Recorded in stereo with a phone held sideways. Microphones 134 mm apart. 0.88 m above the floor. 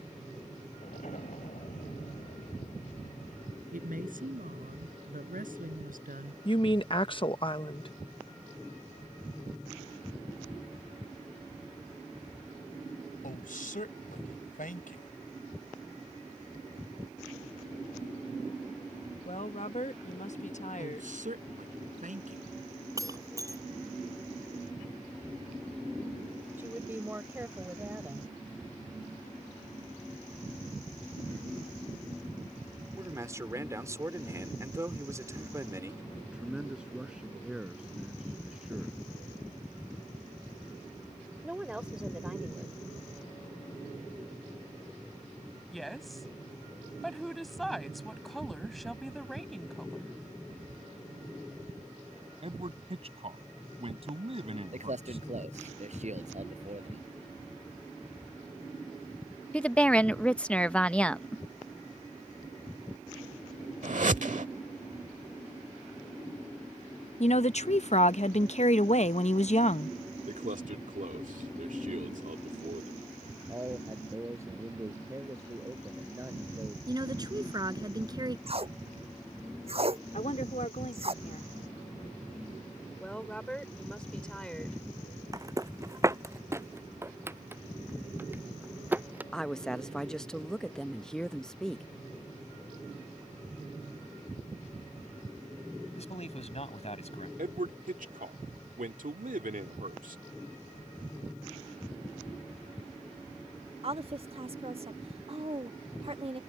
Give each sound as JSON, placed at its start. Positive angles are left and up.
{"t": 0.8, "sound": "an explosion", "side_deg": 75}
{"t": 3.7, "sound": "a woman speaking", "side_deg": -80}
{"t": 6.5, "sound": "a woman speaking", "side_deg": 40}
{"t": 13.2, "sound": "a woman speaking", "side_deg": 85}
{"t": 19.2, "sound": "a woman speaking", "side_deg": 60}
{"t": 20.8, "sound": "a woman speaking", "side_deg": -65}
{"t": 23.0, "sound": "breaking glass", "side_deg": -25}
{"t": 26.6, "sound": "a woman speaking", "side_deg": -15}
{"t": 33.0, "sound": "a man speaking", "side_deg": -25}
{"t": 36.2, "sound": "a man speaking", "side_deg": -5}
{"t": 41.4, "sound": "a woman speaking", "side_deg": -5}
{"t": 45.7, "sound": "a woman speaking", "side_deg": 0}
{"t": 52.4, "sound": "a man speaking", "side_deg": -45}
{"t": 54.7, "sound": "a man speaking", "side_deg": -55}
{"t": 59.5, "sound": "a woman speaking", "side_deg": 10}
{"t": 63.8, "sound": "a whoosh", "side_deg": -65}
{"t": 67.2, "sound": "a woman speaking", "side_deg": 55}
{"t": 70.3, "sound": "a man speaking", "side_deg": -70}
{"t": 73.5, "sound": "a man speaking", "side_deg": -20}
{"t": 76.9, "sound": "a woman speaking", "side_deg": -30}
{"t": 78.5, "sound": "tape being pulled", "side_deg": -45}
{"t": 80.1, "sound": "a woman speaking", "side_deg": 60}
{"t": 83.0, "sound": "a woman speaking", "side_deg": 5}
{"t": 85.3, "sound": "footsteps", "side_deg": -25}
{"t": 89.3, "sound": "a woman speaking", "side_deg": 5}
{"t": 95.9, "sound": "a man speaking", "side_deg": 50}
{"t": 97.4, "sound": "a man speaking", "side_deg": -80}
{"t": 103.8, "sound": "a woman speaking", "side_deg": -45}